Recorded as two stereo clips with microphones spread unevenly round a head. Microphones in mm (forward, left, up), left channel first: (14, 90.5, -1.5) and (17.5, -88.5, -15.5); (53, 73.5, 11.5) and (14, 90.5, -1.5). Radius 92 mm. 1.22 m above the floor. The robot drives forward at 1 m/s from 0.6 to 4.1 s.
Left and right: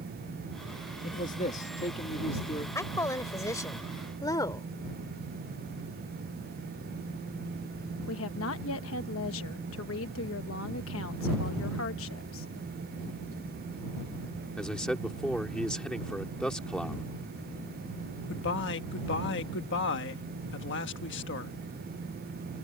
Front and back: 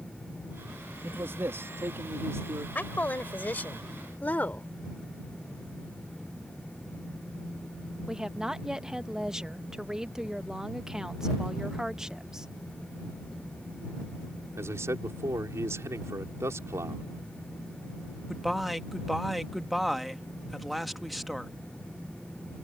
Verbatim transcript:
It was this, taking me this dear. I call in a physician. Hello. We have not yet had leisure to read through your long accounts of all your hardships. As I said before, he is heading for a dust cloud. Goodbye, goodbye, goodbye. At last we start.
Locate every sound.
1.0 s a man speaking: 140° left; by 2.6 s 155° left
2.8 s a woman speaking: 15° left; by 4.7 s 20° left
8.1 s a woman speaking: 85° left
14.6 s a man speaking: 175° left
18.3 s a man speaking: 70° left